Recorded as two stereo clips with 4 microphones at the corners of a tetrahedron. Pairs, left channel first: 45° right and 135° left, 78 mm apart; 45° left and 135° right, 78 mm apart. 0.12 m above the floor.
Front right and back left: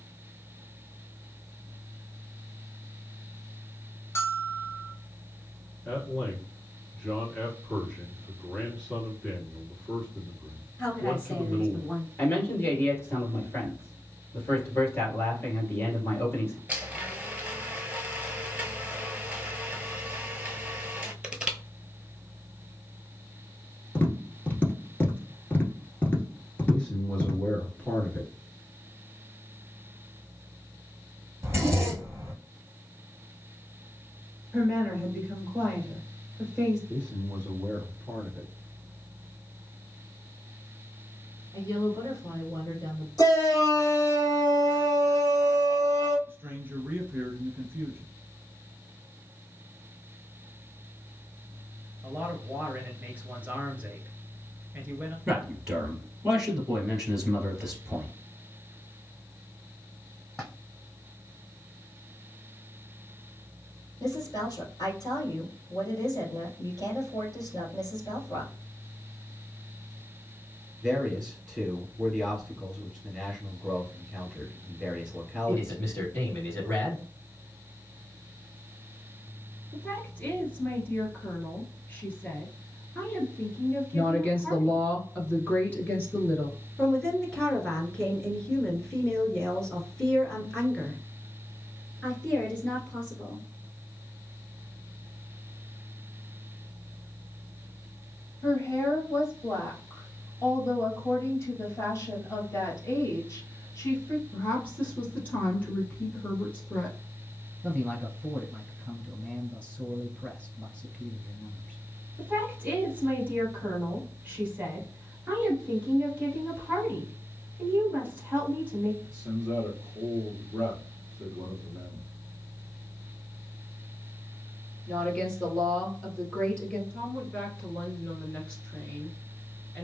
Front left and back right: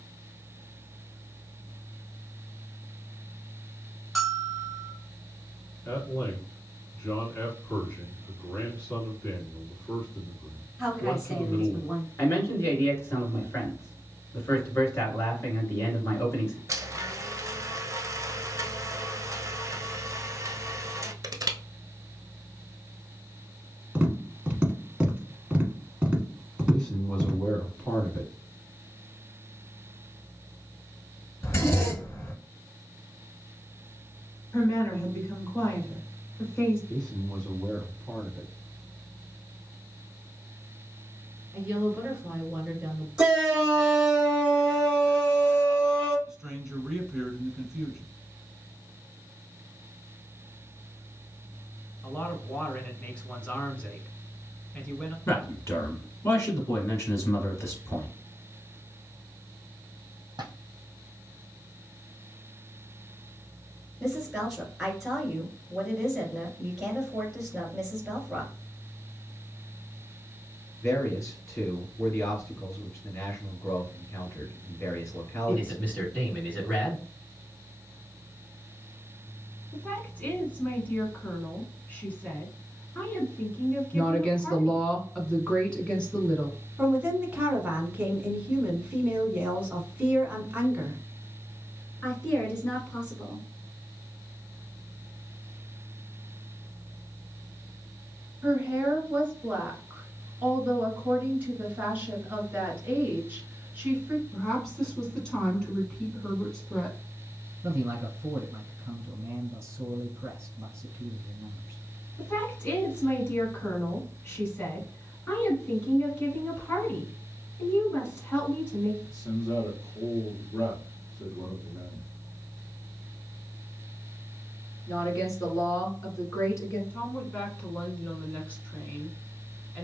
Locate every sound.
4.2 s a bell: 40° right, 0.9 m
5.8 s a man speaking: 20° left, 1.3 m
10.8 s a woman speaking: 50° right, 1.5 m
12.2 s a man speaking: 5° left, 1.9 m
16.7 s a blender: 160° right, 0.6 m
21.2 s crushing: 150° right, 0.7 m
23.9 s tapping: 75° right, 1.2 m
26.7 s a man speaking: 5° right, 1.1 m
31.4 s a zipper: 85° left, 1.3 m
34.5 s a woman speaking: 55° left, 1.8 m
36.9 s a man speaking: 25° right, 1.2 m
41.5 s a woman speaking: 55° right, 2 m
43.2 s a shout: 55° right, 1.8 m
46.3 s a man speaking: 145° left, 1.1 m
52.0 s a man speaking: 95° left, 1.1 m
55.3 s a man speaking: 55° left, 1.8 m
60.4 s a splash: 130° right, 1.2 m
64.0 s a woman speaking: 45° right, 1.9 m
70.8 s a man speaking: 25° left, 2 m
75.5 s a man speaking: 10° right, 1.9 m
79.7 s a woman speaking: straight ahead, 1.3 m
83.9 s a woman speaking: 15° right, 1.2 m
86.8 s a woman speaking: 105° right, 1.1 m
92.0 s a woman speaking: 15° left, 1.9 m
98.4 s a woman speaking: 75° right, 1.6 m
104.3 s a woman speaking: 25° right, 1.3 m
107.6 s a man speaking: 110° right, 1.8 m
112.2 s a woman speaking: 85° left, 1.3 m
119.0 s a man speaking: 20° left, 1.6 m
124.9 s a woman speaking: 25° left, 1.5 m
126.9 s a woman speaking: 5° left, 1.4 m